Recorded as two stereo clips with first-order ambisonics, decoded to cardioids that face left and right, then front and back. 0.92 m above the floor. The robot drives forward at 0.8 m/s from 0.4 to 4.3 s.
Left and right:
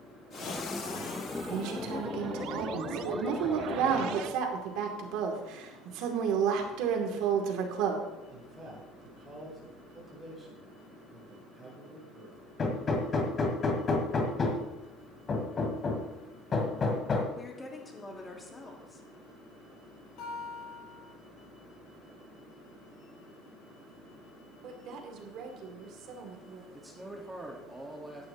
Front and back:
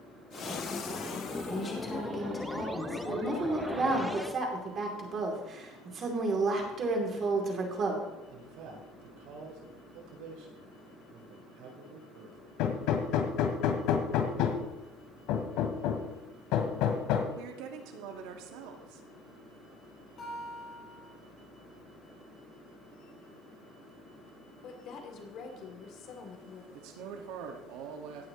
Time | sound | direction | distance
1.5 | a woman speaking | 65° right | 2.5 m
8.3 | a man speaking | 170° right | 5 m
12.6 | hammering | 25° left | 1.5 m
17.4 | a woman speaking | 165° left | 1.8 m
20.2 | a guitar | 60° left | 4 m
24.6 | a woman speaking | 45° right | 2.5 m
26.7 | a man speaking | 175° right | 1.5 m